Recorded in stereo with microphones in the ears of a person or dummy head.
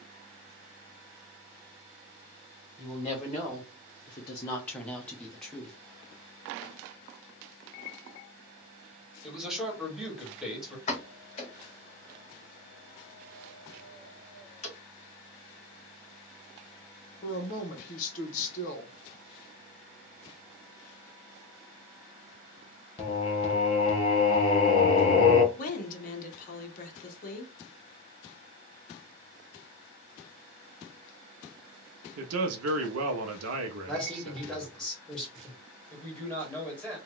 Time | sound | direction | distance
2.8 | a woman speaking | 10° left (ahead or behind) | 1.0 m
9.2 | a man speaking | 5° right (ahead or behind) | 1.4 m
10.9 | a pop | 35° left (ahead or behind) | 0.7 m
17.2 | a woman speaking | 45° left (ahead or behind) | 0.9 m
23.0 | singing | 35° left (ahead or behind) | 0.8 m
25.5 | a woman speaking | 45° left (ahead or behind) | 1.0 m
32.2 | a man speaking | 75° right (ahead or behind) | 0.6 m
33.9 | a man speaking | 5° left (ahead or behind) | 1.5 m
35.9 | a man speaking | 10° left (ahead or behind) | 1.6 m